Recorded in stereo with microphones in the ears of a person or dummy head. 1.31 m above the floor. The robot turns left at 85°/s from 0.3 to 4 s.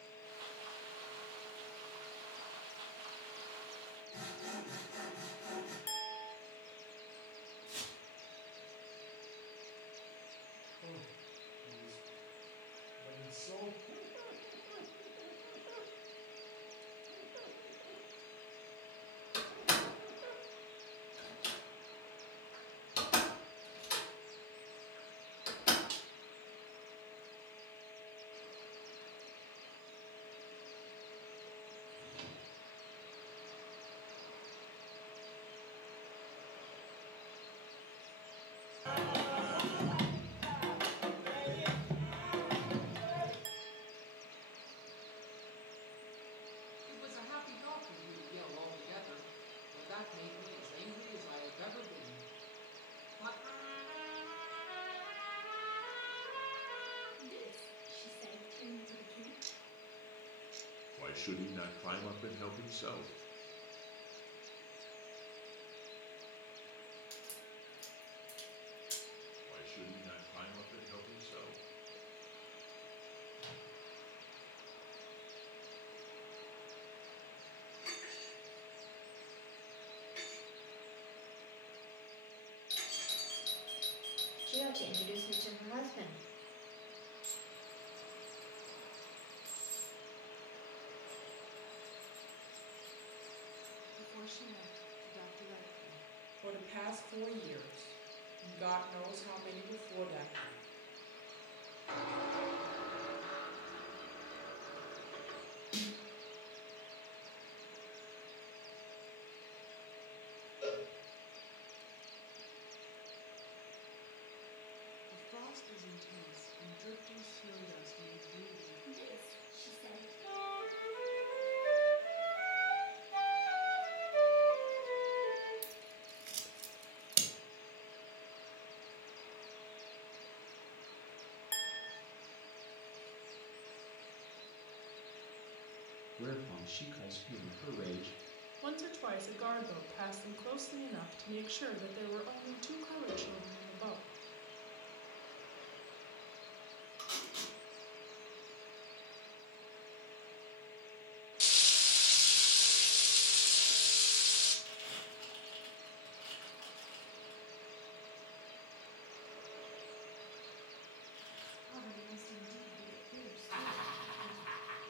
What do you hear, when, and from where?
4.1 s sawing: 60° left (ahead or behind), 2 m
5.9 s a clink: 25° left (ahead or behind), 0.9 m
7.7 s a whoosh: 10° left (ahead or behind), 1.5 m
10.8 s a man speaking: 55° left (ahead or behind), 1.0 m
13.9 s a squeak: 25° right (ahead or behind), 0.6 m
19.3 s a door slam: 45° left (ahead or behind), 1.5 m
25.9 s a snare drum: 25° right (ahead or behind), 0.9 m
31.9 s a drawer: 30° right (ahead or behind), 0.6 m
38.9 s singing: 10° right (ahead or behind), 0.8 m
43.5 s a clink: 25° right (ahead or behind), 0.5 m
46.9 s a woman speaking: 75° left (ahead or behind), 1.3 m
53.4 s a trumpet: 65° left (ahead or behind), 2 m
57.2 s a woman speaking: 40° left (ahead or behind), 1.2 m
59.4 s ticking: 75° right (ahead or behind), 0.6 m
61.0 s a man speaking: 15° left (ahead or behind), 0.6 m
67.1 s a crack: 45° left (ahead or behind), 1.8 m
69.5 s a man speaking: 25° left (ahead or behind), 1.7 m
73.4 s a microwave: 75° left (ahead or behind), 1.0 m
77.8 s cutlery clinking: 40° left (ahead or behind), 2.5 m
82.7 s a doorbell: 40° left (ahead or behind), 1.5 m
84.5 s a woman speaking: 60° left (ahead or behind), 2.5 m
87.2 s dishes clattering: 75° left (ahead or behind), 2 m
94.0 s a woman speaking: 80° left, 0.9 m
96.4 s a woman speaking: 50° right (ahead or behind), 0.7 m
100.3 s a squeak: 35° left (ahead or behind), 1.3 m
105.7 s a snare drum: 45° left (ahead or behind), 1.8 m
110.6 s a cowbell: 60° left (ahead or behind), 2.5 m
115.1 s a woman speaking: 50° left (ahead or behind), 0.6 m
118.8 s a woman speaking: 75° left (ahead or behind), 2 m
120.2 s a flute: 50° left (ahead or behind), 2 m
125.6 s scissors: 55° right (ahead or behind), 0.8 m
131.5 s a clink: 15° left (ahead or behind), 0.8 m
136.2 s a man speaking: 15° left (ahead or behind), 1.4 m
138.6 s a woman speaking: 70° right (ahead or behind), 0.8 m
143.1 s a piano: 60° left (ahead or behind), 1.6 m
147.0 s tape being pulled: 25° left (ahead or behind), 1.4 m
151.4 s frying: 45° left (ahead or behind), 0.7 m
154.7 s crumpling: 60° left (ahead or behind), 2 m
161.6 s a woman speaking: 70° left (ahead or behind), 0.9 m
163.5 s laughter: 55° left (ahead or behind), 1.5 m